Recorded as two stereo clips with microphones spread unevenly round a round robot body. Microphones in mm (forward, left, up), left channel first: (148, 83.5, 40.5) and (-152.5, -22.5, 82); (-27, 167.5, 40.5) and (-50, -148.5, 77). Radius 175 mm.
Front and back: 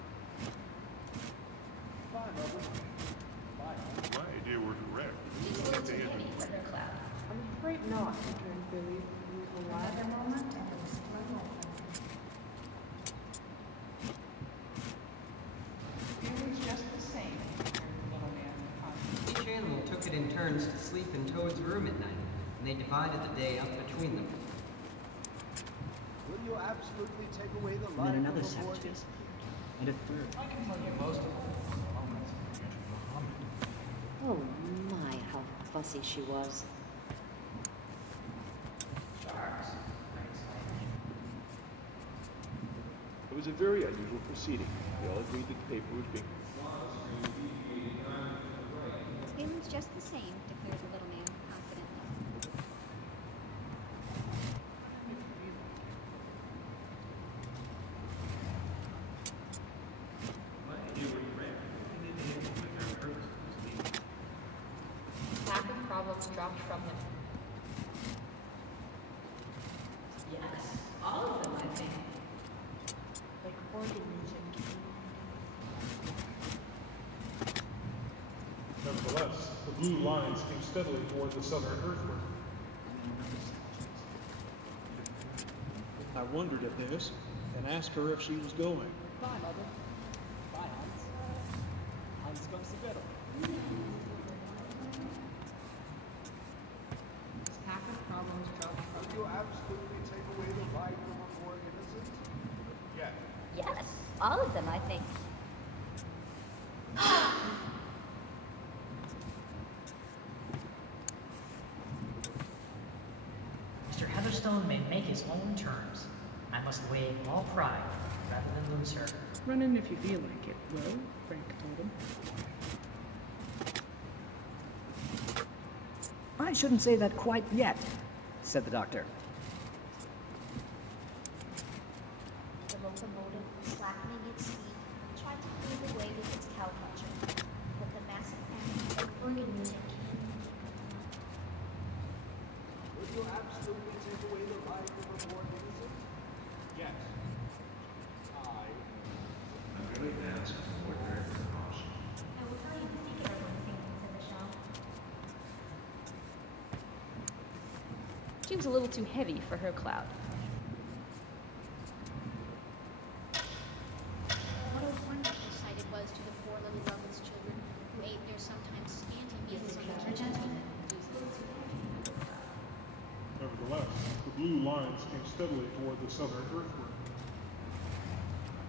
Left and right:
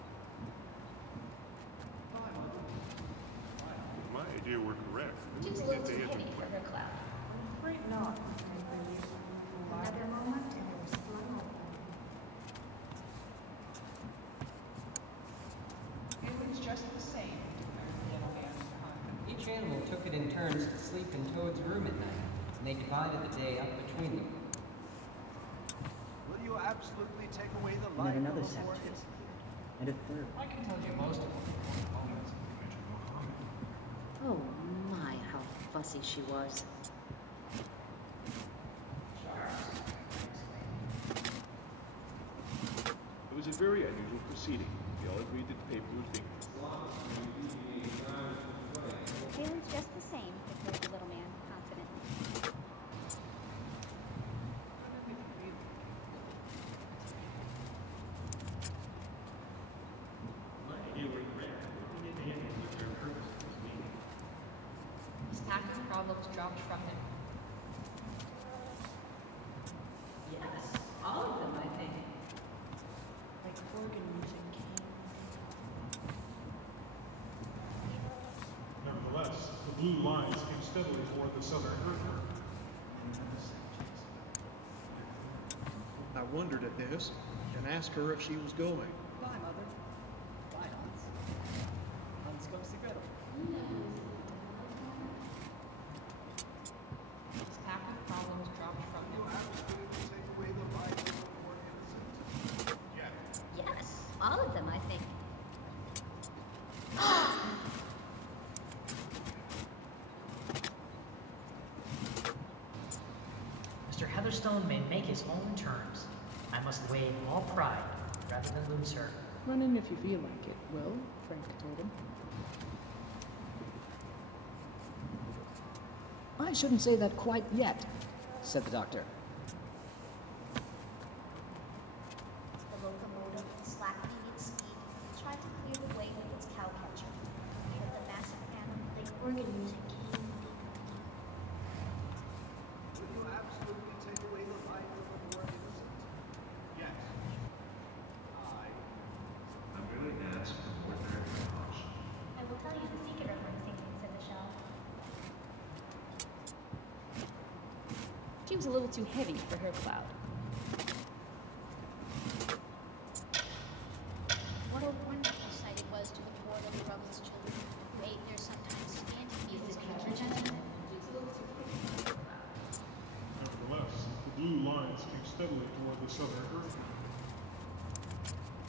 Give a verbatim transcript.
My idea were correct. Did you work together in the class? I'm afraid not, returned Billy. Another moment and it was flung open. Feelings just the same, returned the little man. Each animal took it in turns to sleep in Toad's room at night, and they divided the day up between them. Will you absolutely take away the light? And then another saboteur, and a third. I can tell you most of them. Oh my, how fussy she was. Sharks, it was a very unusual proceeding. They all agreed that the paper would be. Feelings just the same, declared the little man confidently. My idea were correct. Looking at the end of their purpose was me. Half of the problems dropped from him. Yes, all of them, I think. Like organ music. Nevertheless, the blue lines came steadily toward the southern earthworm. I wondered at this and asked her if she was going. Bye, Mother. Bye, Hans. Hans goes to Gretel. His pack of problems dropped from him. You absolutely take away the life of the poor innocent? Yes. Yes, all of them, I think. Mister Heatherstone may make his own terms. I must waive all pride rather than lose her. Run in if you feel like it, Will, Frank told him. I shouldn't say that quite yet, said the doctor. The locomotive was slackening its speed and tried to clear the way with its cowcatcher. We heard the massive band play organ music. Will you absolutely take away the life of the poor innocent? Yes. I. I'm really asked for third precaution. I will tell you the secret of my thing, said the shell. She was a little too heavy for her cloud. What a wonderful sight it was to the poor little Ruggles children, who ate their sometimes scanty meals on the kitchen. Nevertheless, the blue lines came steadily toward the southern earthworm.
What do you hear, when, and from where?
2.0 s a man speaking: 60° right, 2 m
4.0 s a man speaking: 130° right, 1.1 m
5.4 s a woman speaking: 165° right, 4 m
7.3 s a woman speaking: 70° right, 2.5 m
9.7 s a woman speaking: 145° left, 2.5 m
16.2 s a woman speaking: 90° right, 5 m
19.3 s a man speaking: 20° right, 2.5 m
26.2 s a man speaking: 80° right, 0.9 m
28.0 s a man speaking: 10° left, 0.8 m
30.4 s a man speaking: 85° right, 5 m
32.9 s a man speaking: 50° right, 2.5 m
34.2 s a woman speaking: 130° left, 1.0 m
39.1 s a man speaking: 150° right, 9.5 m
43.3 s a man speaking: 120° left, 0.9 m
46.4 s a man speaking: 175° right, 8.5 m
49.4 s a woman speaking: 160° left, 1.1 m
54.8 s a woman speaking: 130° right, 2 m
60.5 s a man speaking: 155° left, 7 m
65.3 s a woman speaking: 70° right, 3 m
70.2 s a woman speaking: straight behind, 7 m
73.4 s a woman speaking: 65° right, 2.5 m
78.8 s a man speaking: 75° right, 2 m
82.9 s a man speaking: 125° right, 5.5 m
86.1 s a man speaking: 95° right, 1.1 m
89.1 s a man speaking: 35° right, 1.4 m
93.3 s a woman speaking: straight behind, 9.5 m
97.5 s a woman speaking: 95° right, 1.6 m
98.9 s a man speaking: 60° right, 2.5 m
103.5 s a woman speaking: 105° left, 1.0 m
107.0 s a gasp: 170° left, 1.2 m
113.9 s a man speaking: 125° right, 2.5 m
119.5 s a woman speaking: 150° left, 0.9 m
126.4 s a man speaking: 65° left, 0.5 m
132.7 s a woman speaking: 85° right, 3 m
138.9 s a woman speaking: 145° left, 3 m
142.9 s a man speaking: 50° right, 2.5 m
149.7 s a man speaking: 135° right, 8 m
152.4 s a woman speaking: 115° right, 4.5 m
158.5 s a woman speaking: 40° right, 0.6 m
163.3 s ticking: 80° right, 1.4 m
164.7 s a woman speaking: 115° right, 1.4 m
169.5 s a woman speaking: 120° right, 7.5 m
170.9 s a woman speaking: 170° left, 8.5 m
173.4 s a man speaking: 70° right, 1.5 m